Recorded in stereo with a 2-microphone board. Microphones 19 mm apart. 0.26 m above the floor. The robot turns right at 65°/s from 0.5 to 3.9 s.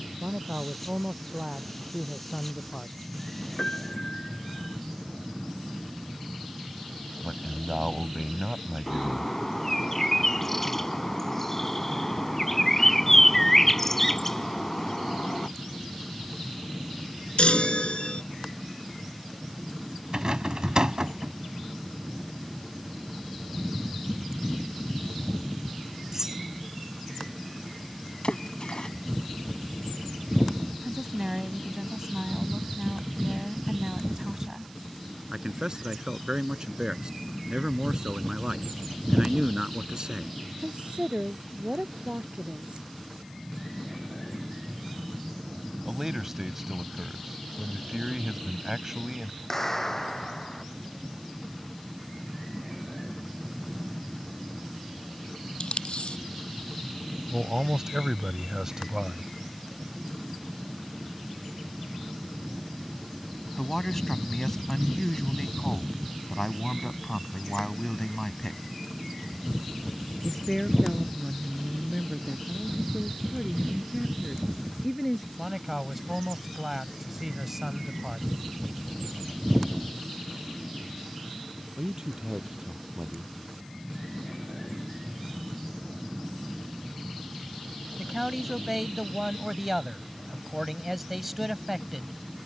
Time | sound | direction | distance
0.2 | a man speaking | 100° right | ?
3.6 | a piano | 50° left (ahead or behind) | ?
7.2 | a man speaking | 20° right (ahead or behind) | ?
8.9 | a bird | 15° left (ahead or behind) | ?
17.4 | a chime | 70° left (ahead or behind) | ?
20.1 | a rattle | 40° right (ahead or behind) | ?
26.1 | cutlery clinking | 25° right (ahead or behind) | ?
28.2 | a splash | 55° left (ahead or behind) | ?
30.8 | a woman speaking | 30° right (ahead or behind) | ?
35.3 | a man speaking | 45° right (ahead or behind) | ?
40.6 | a woman speaking | 65° right (ahead or behind) | ?
45.9 | a man speaking | 20° right (ahead or behind) | ?
49.5 | a clap | 15° left (ahead or behind) | ?
55.6 | tape being pulled | 65° left (ahead or behind) | ?
57.3 | a man speaking | 30° right (ahead or behind) | ?
63.6 | a man speaking | 20° left (ahead or behind) | ?
70.2 | a woman speaking | 5° left (ahead or behind) | ?
75.4 | a man speaking | 10° right (ahead or behind) | ?
81.8 | a man speaking | 35° right (ahead or behind) | ?
88.0 | a man speaking | 10° right (ahead or behind) | ?